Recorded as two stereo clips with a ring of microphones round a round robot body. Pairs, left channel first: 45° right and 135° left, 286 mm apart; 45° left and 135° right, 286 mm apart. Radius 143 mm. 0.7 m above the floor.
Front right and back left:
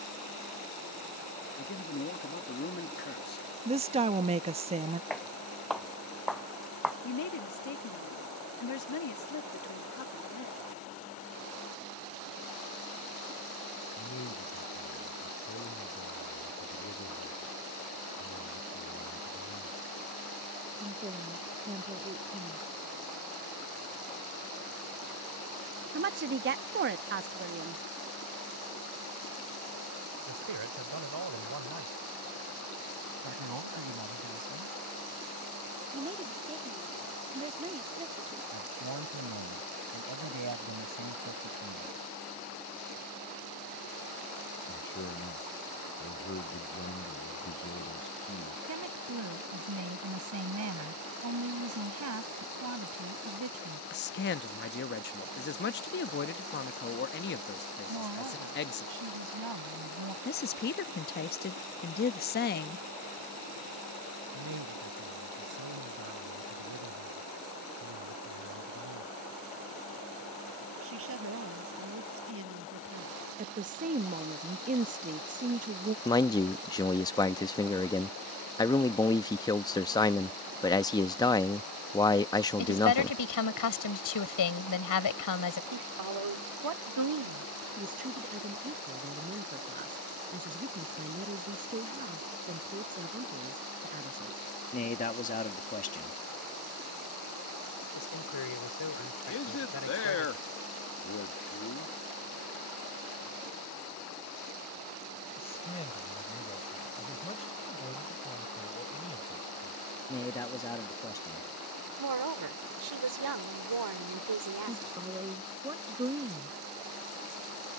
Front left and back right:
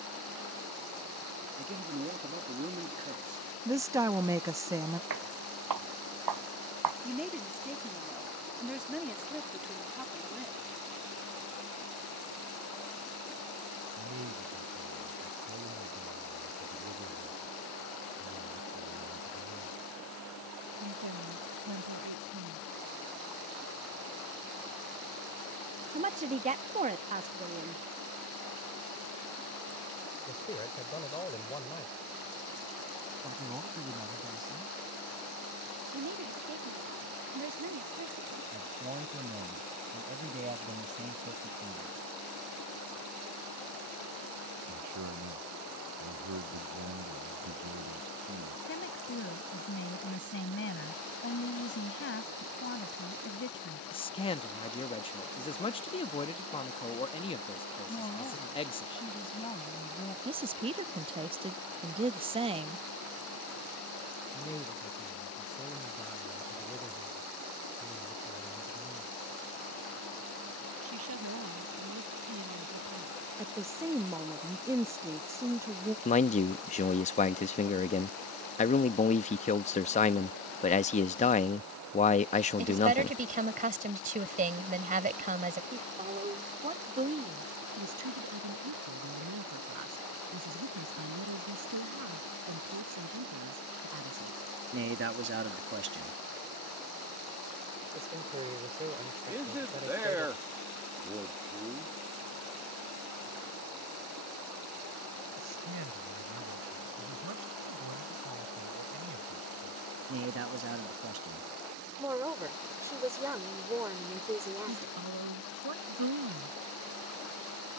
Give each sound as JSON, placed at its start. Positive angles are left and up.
{"t": 1.6, "sound": "a man speaking", "azimuth_deg": -80}
{"t": 3.6, "sound": "a woman speaking", "azimuth_deg": 160}
{"t": 5.1, "sound": "footsteps", "azimuth_deg": -135}
{"t": 7.0, "sound": "a woman speaking", "azimuth_deg": -50}
{"t": 14.0, "sound": "a man speaking", "azimuth_deg": -90}
{"t": 20.8, "sound": "a woman speaking", "azimuth_deg": -150}
{"t": 25.9, "sound": "a woman speaking", "azimuth_deg": 170}
{"t": 30.3, "sound": "a man speaking", "azimuth_deg": 120}
{"t": 33.2, "sound": "a man speaking", "azimuth_deg": 150}
{"t": 35.9, "sound": "a woman speaking", "azimuth_deg": -160}
{"t": 38.5, "sound": "a man speaking", "azimuth_deg": 160}
{"t": 44.7, "sound": "a man speaking", "azimuth_deg": -100}
{"t": 48.7, "sound": "a woman speaking", "azimuth_deg": 95}
{"t": 53.9, "sound": "a man speaking", "azimuth_deg": -15}
{"t": 57.9, "sound": "a woman speaking", "azimuth_deg": 120}
{"t": 60.2, "sound": "a woman speaking", "azimuth_deg": -75}
{"t": 64.3, "sound": "a man speaking", "azimuth_deg": 125}
{"t": 70.8, "sound": "a woman speaking", "azimuth_deg": 180}
{"t": 73.4, "sound": "a woman speaking", "azimuth_deg": 155}
{"t": 76.0, "sound": "a man speaking", "azimuth_deg": 15}
{"t": 82.6, "sound": "a woman speaking", "azimuth_deg": -70}
{"t": 85.7, "sound": "a woman speaking", "azimuth_deg": 155}
{"t": 87.8, "sound": "a woman speaking", "azimuth_deg": -160}
{"t": 94.7, "sound": "a man speaking", "azimuth_deg": -100}
{"t": 97.9, "sound": "a man speaking", "azimuth_deg": -65}
{"t": 99.3, "sound": "a man speaking", "azimuth_deg": -55}
{"t": 105.4, "sound": "a man speaking", "azimuth_deg": -115}
{"t": 110.1, "sound": "a man speaking", "azimuth_deg": -120}
{"t": 112.0, "sound": "a woman speaking", "azimuth_deg": 145}
{"t": 114.7, "sound": "a woman speaking", "azimuth_deg": -150}